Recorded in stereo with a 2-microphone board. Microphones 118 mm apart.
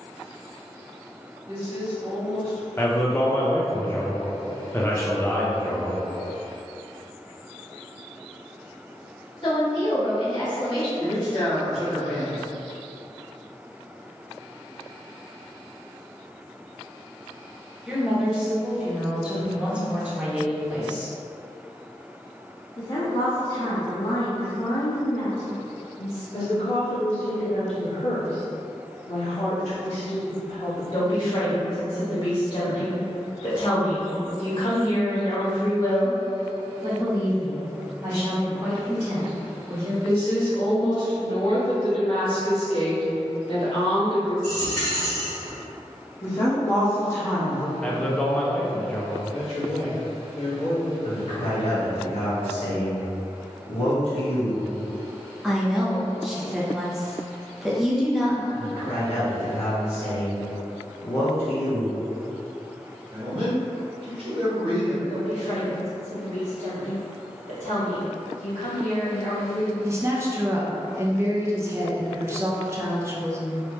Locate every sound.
1.5 s a woman speaking: 30° right (ahead or behind), 1.4 m
2.8 s a man speaking: 20° left (ahead or behind), 0.5 m
9.4 s a woman speaking: 40° left (ahead or behind), 1.3 m
11.0 s a man speaking: 30° left (ahead or behind), 1.1 m
17.9 s a woman speaking: 10° right (ahead or behind), 1.0 m
22.8 s a woman speaking: 50° left (ahead or behind), 1.3 m
26.3 s a woman speaking: 65° left (ahead or behind), 1.5 m
30.9 s a woman speaking: 50° left (ahead or behind), 1.9 m
36.8 s a woman speaking: 35° right (ahead or behind), 1.1 m
40.0 s a woman speaking: 50° left (ahead or behind), 1.3 m
44.4 s a dropped coin: 35° left (ahead or behind), 1.3 m
46.2 s a woman speaking: 20° left (ahead or behind), 1.0 m
47.8 s a man speaking: 10° left (ahead or behind), 0.6 m
49.3 s a man speaking: 60° left (ahead or behind), 1.5 m
51.0 s a man speaking: 60° left (ahead or behind), 1.3 m
55.4 s a woman speaking: centre (ahead or behind), 0.6 m
58.5 s a man speaking: 30° left (ahead or behind), 1.3 m
63.1 s a man speaking: 50° right (ahead or behind), 1.3 m
65.1 s a woman speaking: 70° left (ahead or behind), 1.8 m
69.8 s a woman speaking: 25° right (ahead or behind), 0.6 m